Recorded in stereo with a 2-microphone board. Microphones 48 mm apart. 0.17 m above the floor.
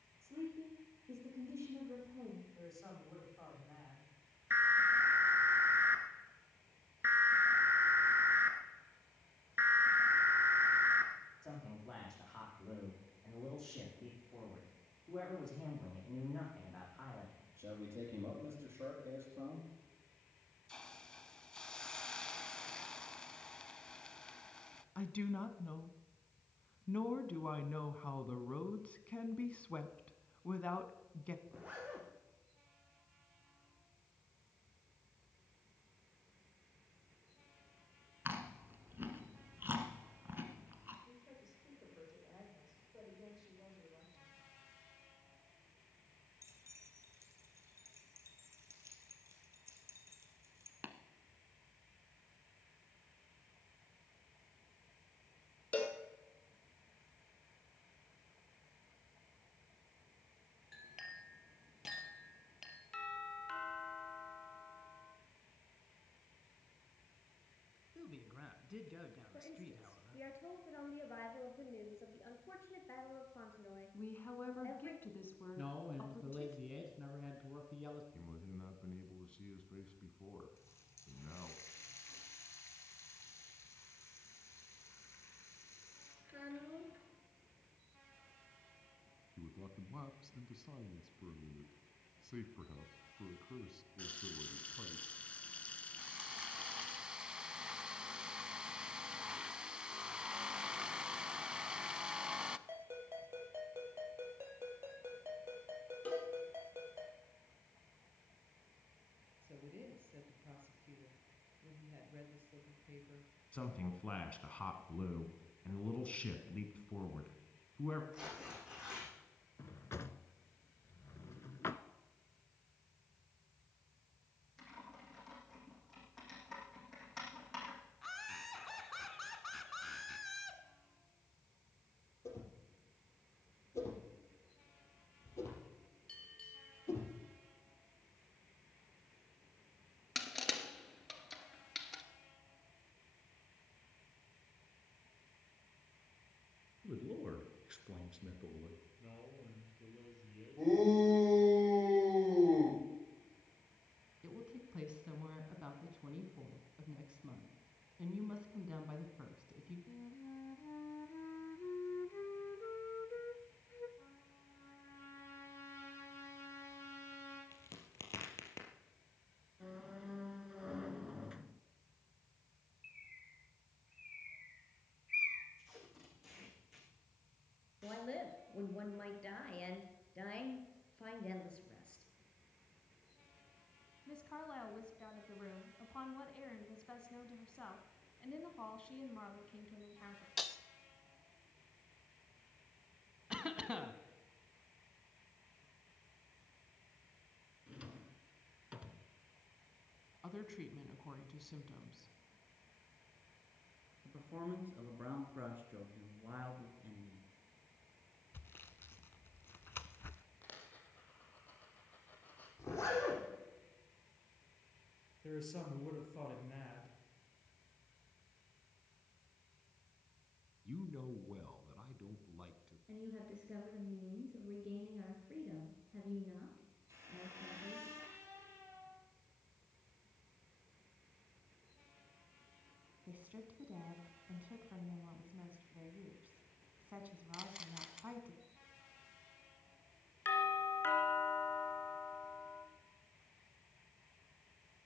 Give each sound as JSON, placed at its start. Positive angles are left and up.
{"t": 0.2, "sound": "a woman speaking", "side_deg": -70, "distance_m": 4.0}
{"t": 2.5, "sound": "a man speaking", "side_deg": 0, "distance_m": 9.0}
{"t": 4.5, "sound": "an alarm", "side_deg": -50, "distance_m": 2.0}
{"t": 11.4, "sound": "a man speaking", "side_deg": 10, "distance_m": 7.0}
{"t": 17.6, "sound": "a man speaking", "side_deg": -60, "distance_m": 5.0}
{"t": 20.7, "sound": "a hiss", "side_deg": 15, "distance_m": 0.7}
{"t": 24.9, "sound": "a woman speaking", "side_deg": 25, "distance_m": 1.1}
{"t": 31.5, "sound": "a zipper", "side_deg": -25, "distance_m": 3.5}
{"t": 38.2, "sound": "chewing", "side_deg": -50, "distance_m": 1.7}
{"t": 41.0, "sound": "a woman speaking", "side_deg": -10, "distance_m": 8.0}
{"t": 46.4, "sound": "keys jangling", "side_deg": -65, "distance_m": 2.5}
{"t": 50.8, "sound": "tapping", "side_deg": -40, "distance_m": 1.0}
{"t": 55.7, "sound": "a cowbell", "side_deg": 30, "distance_m": 2.0}
{"t": 60.7, "sound": "a clink", "side_deg": -10, "distance_m": 2.5}
{"t": 62.9, "sound": "a doorbell", "side_deg": 15, "distance_m": 2.0}
{"t": 68.0, "sound": "a man speaking", "side_deg": -15, "distance_m": 1.4}
{"t": 69.3, "sound": "a woman speaking", "side_deg": 60, "distance_m": 2.5}
{"t": 73.9, "sound": "a woman speaking", "side_deg": 40, "distance_m": 2.0}
{"t": 75.6, "sound": "a man speaking", "side_deg": -5, "distance_m": 1.6}
{"t": 78.1, "sound": "a man speaking", "side_deg": 20, "distance_m": 1.2}
{"t": 80.6, "sound": "a running tap", "side_deg": 65, "distance_m": 2.0}
{"t": 86.2, "sound": "a child speaking", "side_deg": -40, "distance_m": 2.5}
{"t": 89.4, "sound": "a man speaking", "side_deg": -10, "distance_m": 1.0}
{"t": 94.0, "sound": "a running tap", "side_deg": 30, "distance_m": 1.2}
{"t": 96.0, "sound": "sawing", "side_deg": -20, "distance_m": 0.5}
{"t": 102.7, "sound": "a ringtone", "side_deg": -55, "distance_m": 2.5}
{"t": 106.0, "sound": "a cowbell", "side_deg": 30, "distance_m": 4.0}
{"t": 109.4, "sound": "a woman speaking", "side_deg": -45, "distance_m": 3.0}
{"t": 113.5, "sound": "a man speaking", "side_deg": 25, "distance_m": 1.4}
{"t": 118.1, "sound": "tearing paper", "side_deg": -15, "distance_m": 6.5}
{"t": 119.6, "sound": "a drawer", "side_deg": 65, "distance_m": 0.6}
{"t": 124.6, "sound": "typing on a keyboard", "side_deg": 5, "distance_m": 7.5}
{"t": 128.0, "sound": "laughter", "side_deg": 0, "distance_m": 1.5}
{"t": 132.2, "sound": "a whoosh", "side_deg": 75, "distance_m": 6.0}
{"t": 136.1, "sound": "a bell", "side_deg": 15, "distance_m": 2.0}
{"t": 140.2, "sound": "crushing", "side_deg": 0, "distance_m": 1.2}
{"t": 146.8, "sound": "a man speaking", "side_deg": -20, "distance_m": 2.5}
{"t": 149.0, "sound": "a man speaking", "side_deg": 5, "distance_m": 4.5}
{"t": 150.6, "sound": "a shout", "side_deg": 0, "distance_m": 9.0}
{"t": 154.2, "sound": "a woman speaking", "side_deg": -25, "distance_m": 1.8}
{"t": 159.9, "sound": "a flute", "side_deg": 50, "distance_m": 0.5}
{"t": 164.0, "sound": "a trumpet", "side_deg": 60, "distance_m": 3.5}
{"t": 167.5, "sound": "a crack", "side_deg": 75, "distance_m": 1.7}
{"t": 169.6, "sound": "a squeak", "side_deg": -15, "distance_m": 0.5}
{"t": 172.8, "sound": "a bird", "side_deg": -5, "distance_m": 2.5}
{"t": 175.6, "sound": "tape being pulled", "side_deg": -5, "distance_m": 5.0}
{"t": 177.8, "sound": "a woman speaking", "side_deg": 25, "distance_m": 3.0}
{"t": 184.1, "sound": "a woman speaking", "side_deg": 20, "distance_m": 1.2}
{"t": 190.4, "sound": "breaking glass", "side_deg": 0, "distance_m": 1.0}
{"t": 193.3, "sound": "a cough", "side_deg": -20, "distance_m": 1.2}
{"t": 197.7, "sound": "a drawer", "side_deg": -25, "distance_m": 1.3}
{"t": 200.2, "sound": "a woman speaking", "side_deg": 0, "distance_m": 1.3}
{"t": 204.1, "sound": "a man speaking", "side_deg": -40, "distance_m": 2.5}
{"t": 208.3, "sound": "sawing", "side_deg": 50, "distance_m": 0.6}
{"t": 210.4, "sound": "a dropped coin", "side_deg": 35, "distance_m": 2.5}
{"t": 212.6, "sound": "a zipper", "side_deg": 70, "distance_m": 6.0}
{"t": 215.2, "sound": "a man speaking", "side_deg": 5, "distance_m": 3.5}
{"t": 220.7, "sound": "a man speaking", "side_deg": -15, "distance_m": 1.2}
{"t": 222.9, "sound": "a woman speaking", "side_deg": -20, "distance_m": 2.5}
{"t": 226.9, "sound": "a squeak", "side_deg": -70, "distance_m": 4.0}
{"t": 233.1, "sound": "a woman speaking", "side_deg": -35, "distance_m": 1.9}
{"t": 237.3, "sound": "a camera shutter", "side_deg": -15, "distance_m": 1.3}
{"t": 240.2, "sound": "a doorbell", "side_deg": 50, "distance_m": 2.5}